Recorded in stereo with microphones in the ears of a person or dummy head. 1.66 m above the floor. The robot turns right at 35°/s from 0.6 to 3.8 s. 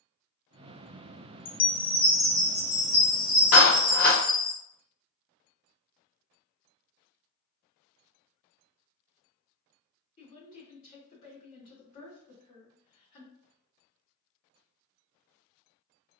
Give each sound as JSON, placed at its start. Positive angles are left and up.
{"t": 1.4, "sound": "a chime", "azimuth_deg": 95, "distance_m": 0.9}
{"t": 3.5, "sound": "a clap", "side_deg": 65, "distance_m": 1.1}
{"t": 10.2, "sound": "a woman speaking", "side_deg": 35, "distance_m": 1.3}